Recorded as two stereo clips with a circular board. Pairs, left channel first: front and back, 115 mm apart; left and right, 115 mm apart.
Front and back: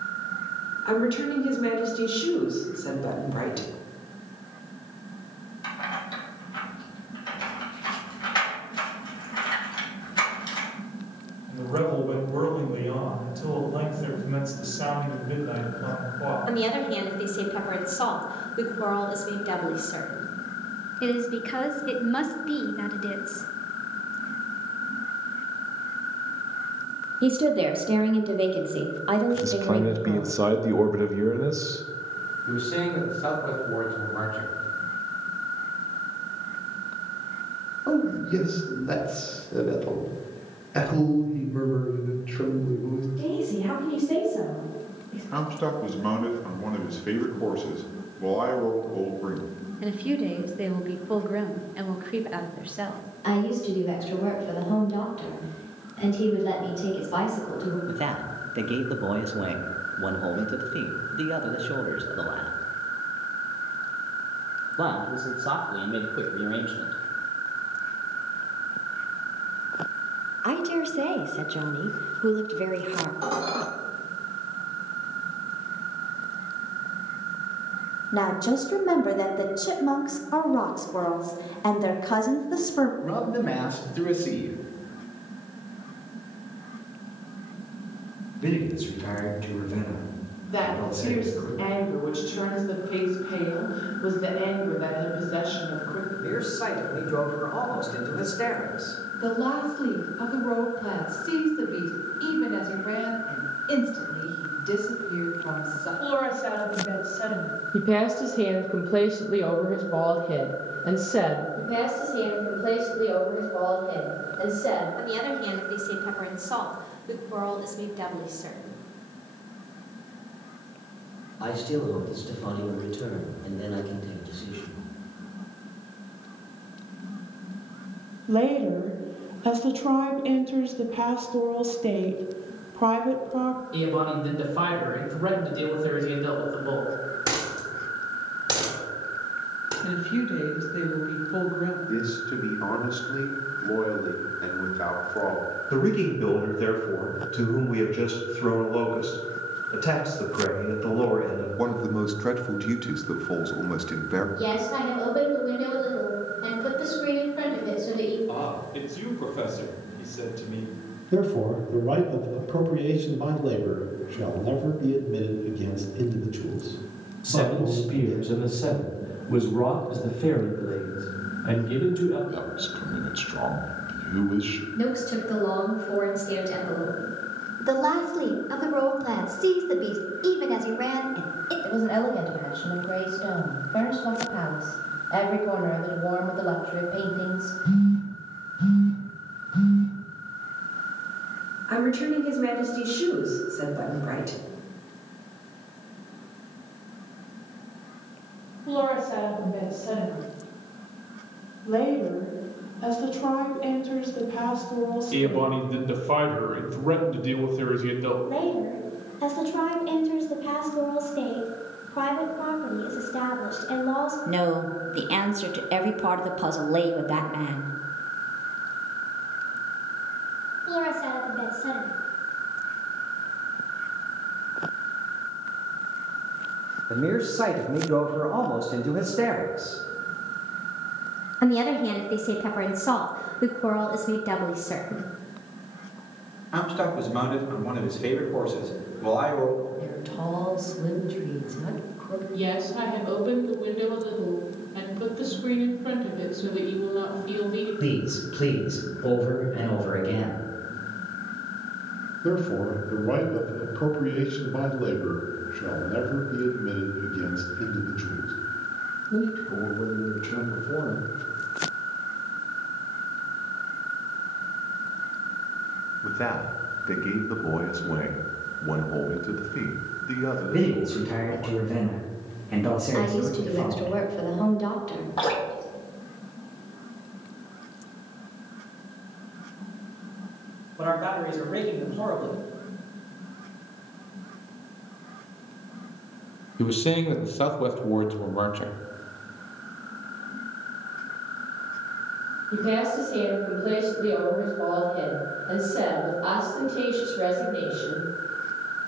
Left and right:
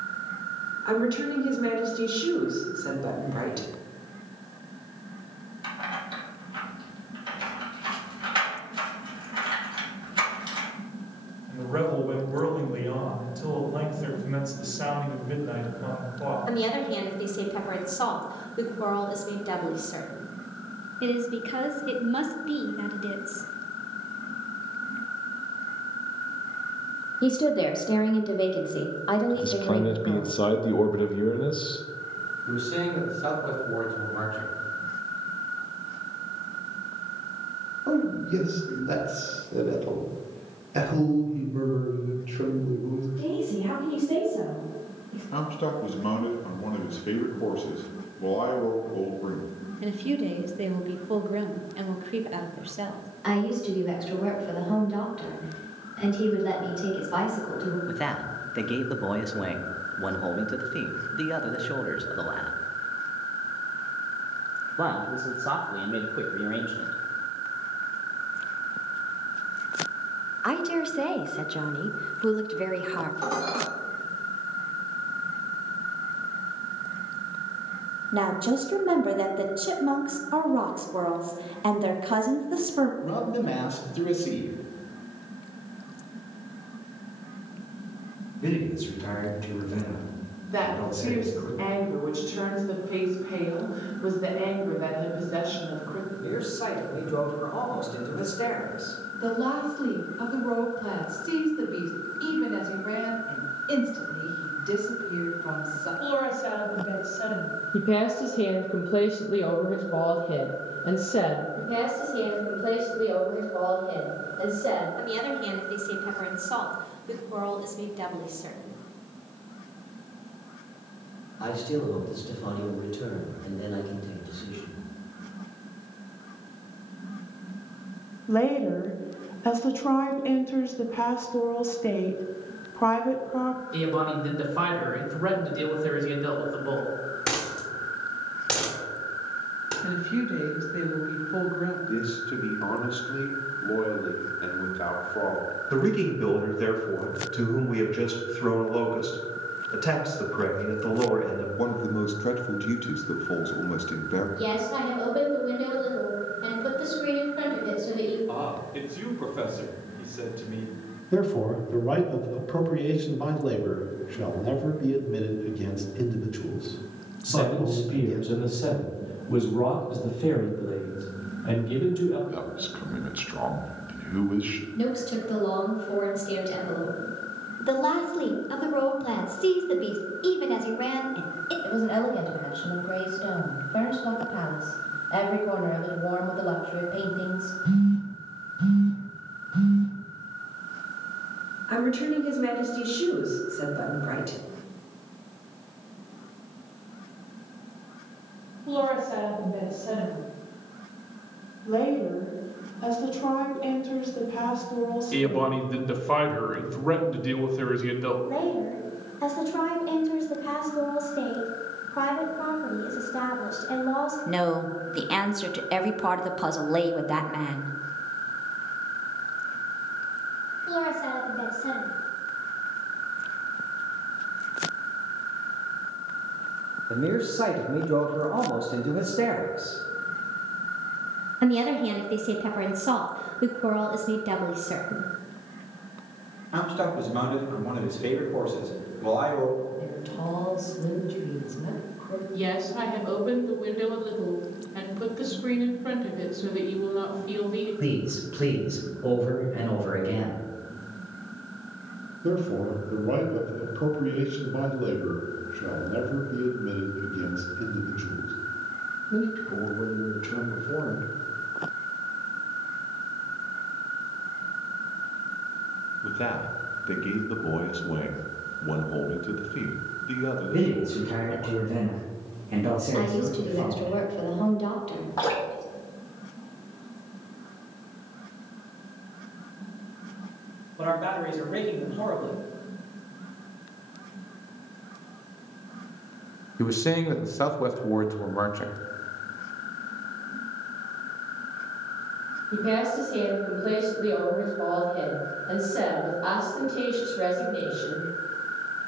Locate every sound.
0.8 s a woman speaking: 40° right, 1.4 m
5.6 s keys jangling: 45° right, 1.5 m
11.5 s a man speaking: 145° right, 2.5 m
16.5 s a woman speaking: 40° left, 1.2 m
21.0 s a woman speaking: 80° right, 0.7 m
27.2 s a woman speaking: 140° left, 0.8 m
29.3 s a man speaking: 125° left, 0.5 m
32.5 s a man speaking: 75° right, 3 m
37.9 s a man speaking: 80° right, 1.5 m
43.2 s a woman speaking: 95° right, 2.5 m
45.3 s a man speaking: 85° left, 0.8 m
49.8 s a woman speaking: 105° right, 0.6 m
53.2 s a woman speaking: 10° right, 2 m
57.9 s a man speaking: straight behind, 0.7 m
64.8 s a man speaking: 155° right, 0.5 m
70.4 s a woman speaking: 175° right, 0.5 m
73.2 s dishes clattering: 145° right, 1.7 m
78.1 s a woman speaking: 55° right, 0.7 m
83.0 s a man speaking: 70° left, 1.2 m
88.4 s a man speaking: 30° left, 1.7 m
90.5 s a woman speaking: 30° right, 3 m
96.1 s a man speaking: 50° left, 2.5 m
99.1 s a woman speaking: 40° right, 2.0 m
106.0 s a woman speaking: 75° left, 1.7 m
107.7 s a woman speaking: 85° left, 0.6 m
111.6 s a woman speaking: 55° right, 2.5 m
115.0 s a woman speaking: 125° right, 1.2 m
121.4 s a man speaking: 40° left, 2 m
128.3 s a woman speaking: 160° left, 0.7 m
133.7 s a man speaking: 140° right, 3 m
137.3 s a dropped coin: 170° left, 1.4 m
139.8 s a woman speaking: 25° right, 1.2 m
141.9 s a man speaking: 55° left, 1.0 m
145.7 s a man speaking: straight ahead, 2.5 m
151.6 s a man speaking: 95° left, 0.7 m
154.4 s a woman speaking: 55° right, 2.5 m
158.3 s a man speaking: 15° right, 1.5 m
161.1 s a man speaking: 175° left, 1.4 m
167.2 s a man speaking: 45° left, 3 m
172.3 s a man speaking: 165° right, 0.7 m
174.8 s a woman speaking: 60° left, 3 m
177.6 s a woman speaking: 125° left, 0.9 m
181.6 s a woman speaking: 50° left, 3 m
187.7 s a phone buzzing: 45° right, 0.9 m
191.7 s a woman speaking: 115° right, 2 m
198.7 s a woman speaking: 50° right, 1.6 m
201.7 s a woman speaking: 45° left, 1.8 m
205.1 s a man speaking: 175° left, 1.2 m
208.2 s a woman speaking: 25° left, 1.4 m
214.3 s a woman speaking: 175° right, 0.7 m
220.7 s a woman speaking: 35° left, 1.7 m
226.9 s a man speaking: 115° right, 0.6 m
231.4 s a woman speaking: 65° right, 0.5 m
236.5 s a man speaking: 85° right, 2.5 m
239.8 s a woman speaking: 85° left, 1.5 m
242.3 s a woman speaking: 150° right, 2 m
247.8 s a man speaking: 20° right, 2 m
252.2 s a man speaking: 85° right, 1.1 m
259.1 s a man speaking: 5° right, 2.5 m
266.0 s a man speaking: 65° left, 0.7 m
270.5 s a man speaking: 90° right, 1.2 m
272.9 s a woman speaking: 55° left, 2.5 m
275.2 s dripping: 30° left, 2.5 m
280.8 s a man speaking: 115° right, 2.0 m
286.6 s a man speaking: 25° left, 0.6 m
292.5 s a woman speaking: 140° right, 2.5 m